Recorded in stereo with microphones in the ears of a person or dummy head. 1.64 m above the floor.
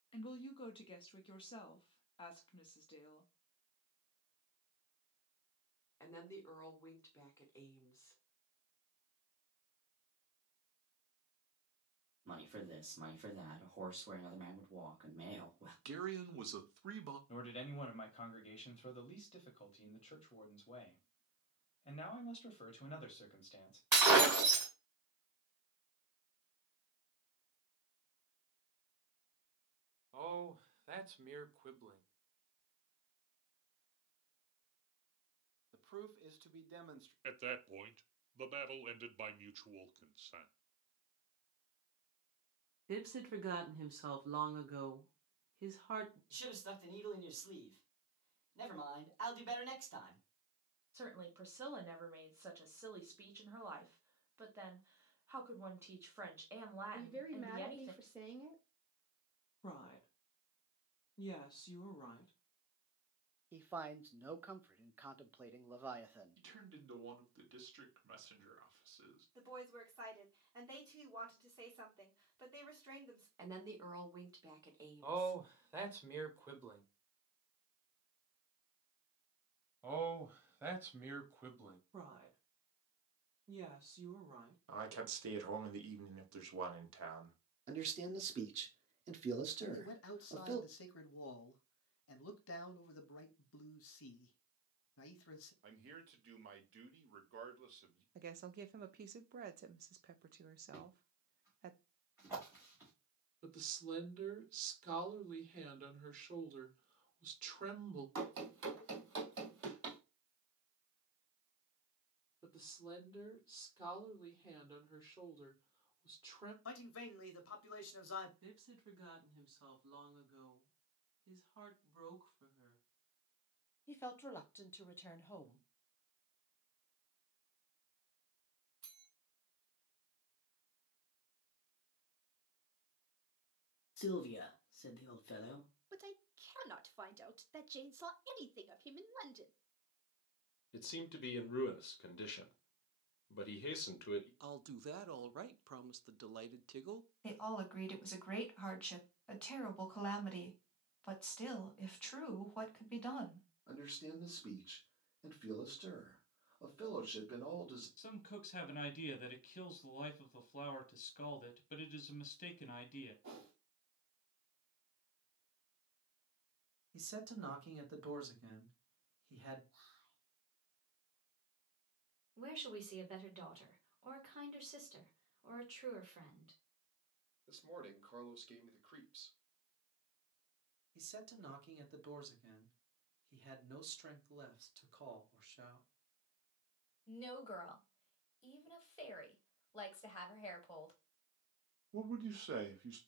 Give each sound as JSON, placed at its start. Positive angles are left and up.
{"t": 0.1, "sound": "a woman speaking", "side_deg": 30, "distance_m": 0.7}
{"t": 6.0, "sound": "a woman speaking", "side_deg": 15, "distance_m": 1.1}
{"t": 12.2, "sound": "a man speaking", "side_deg": -30, "distance_m": 1.4}
{"t": 15.8, "sound": "a man speaking", "side_deg": -60, "distance_m": 0.7}
{"t": 17.3, "sound": "a man speaking", "side_deg": 35, "distance_m": 1.1}
{"t": 23.9, "sound": "breaking glass", "side_deg": -5, "distance_m": 2.0}
{"t": 30.1, "sound": "a man speaking", "side_deg": -50, "distance_m": 0.6}
{"t": 35.7, "sound": "a man speaking", "side_deg": -65, "distance_m": 0.8}
{"t": 37.2, "sound": "a man speaking", "side_deg": -35, "distance_m": 0.6}
{"t": 42.9, "sound": "a woman speaking", "side_deg": -45, "distance_m": 0.6}
{"t": 46.3, "sound": "a man speaking", "side_deg": -80, "distance_m": 2.5}
{"t": 50.9, "sound": "a woman speaking", "side_deg": -10, "distance_m": 1.0}
{"t": 56.9, "sound": "a woman speaking", "side_deg": -10, "distance_m": 0.7}
{"t": 59.6, "sound": "a woman speaking", "side_deg": 25, "distance_m": 0.6}
{"t": 63.5, "sound": "a man speaking", "side_deg": -10, "distance_m": 0.6}
{"t": 66.4, "sound": "a man speaking", "side_deg": -65, "distance_m": 1.6}
{"t": 69.3, "sound": "a woman speaking", "side_deg": -15, "distance_m": 1.6}
{"t": 73.4, "sound": "a woman speaking", "side_deg": -15, "distance_m": 1.2}
{"t": 75.0, "sound": "a man speaking", "side_deg": -15, "distance_m": 0.9}
{"t": 79.8, "sound": "a man speaking", "side_deg": -15, "distance_m": 1.0}
{"t": 81.9, "sound": "a woman speaking", "side_deg": -25, "distance_m": 0.9}
{"t": 84.7, "sound": "a man speaking", "side_deg": -80, "distance_m": 1.2}
{"t": 87.7, "sound": "a man speaking", "side_deg": -40, "distance_m": 0.9}
{"t": 89.6, "sound": "a man speaking", "side_deg": 75, "distance_m": 0.8}
{"t": 95.6, "sound": "a man speaking", "side_deg": -50, "distance_m": 0.7}
{"t": 98.2, "sound": "a woman speaking", "side_deg": -45, "distance_m": 0.6}
{"t": 100.7, "sound": "a thud", "side_deg": -10, "distance_m": 1.5}
{"t": 103.4, "sound": "a woman speaking", "side_deg": -45, "distance_m": 1.7}
{"t": 108.2, "sound": "running footsteps", "side_deg": -60, "distance_m": 3.0}
{"t": 112.4, "sound": "a woman speaking", "side_deg": -15, "distance_m": 0.8}
{"t": 116.7, "sound": "a man speaking", "side_deg": 75, "distance_m": 0.9}
{"t": 118.4, "sound": "a woman speaking", "side_deg": -80, "distance_m": 2.0}
{"t": 123.9, "sound": "a woman speaking", "side_deg": 15, "distance_m": 0.8}
{"t": 128.8, "sound": "a bell", "side_deg": -60, "distance_m": 2.5}
{"t": 134.0, "sound": "a man speaking", "side_deg": 55, "distance_m": 0.6}
{"t": 135.9, "sound": "a woman speaking", "side_deg": -15, "distance_m": 0.6}
{"t": 140.7, "sound": "a man speaking", "side_deg": 60, "distance_m": 0.7}
{"t": 144.4, "sound": "a woman speaking", "side_deg": -80, "distance_m": 0.5}
{"t": 147.2, "sound": "a woman speaking", "side_deg": 10, "distance_m": 1.4}
{"t": 153.7, "sound": "a man speaking", "side_deg": -10, "distance_m": 1.2}
{"t": 158.0, "sound": "a man speaking", "side_deg": 40, "distance_m": 0.7}
{"t": 163.2, "sound": "a whoosh", "side_deg": -60, "distance_m": 1.9}
{"t": 166.9, "sound": "a man speaking", "side_deg": -65, "distance_m": 1.3}
{"t": 169.7, "sound": "whispering", "side_deg": -85, "distance_m": 2.5}
{"t": 172.4, "sound": "a woman speaking", "side_deg": -35, "distance_m": 1.6}
{"t": 177.5, "sound": "a man speaking", "side_deg": -40, "distance_m": 1.7}
{"t": 180.9, "sound": "a man speaking", "side_deg": -60, "distance_m": 1.5}
{"t": 187.1, "sound": "a woman speaking", "side_deg": 20, "distance_m": 0.8}
{"t": 191.9, "sound": "a man speaking", "side_deg": -65, "distance_m": 0.7}